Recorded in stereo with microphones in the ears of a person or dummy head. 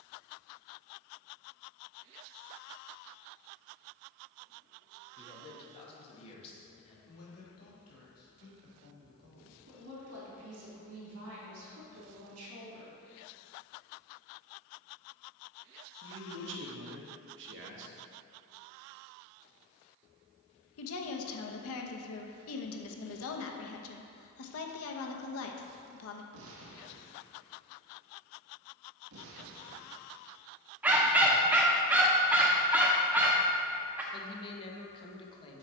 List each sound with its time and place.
5.2 s a man speaking: 30° left (ahead or behind), 1.4 m
7.1 s a man speaking: 80° left, 2.5 m
9.7 s a woman speaking: 80° right, 2.5 m
16.0 s a man speaking: 65° right (ahead or behind), 1.2 m
20.8 s a woman speaking: 80° left, 0.9 m
26.3 s an explosion: 75° right (ahead or behind), 0.9 m
30.8 s a dog barking: 10° right (ahead or behind), 0.8 m
34.1 s a woman speaking: 25° left (ahead or behind), 0.9 m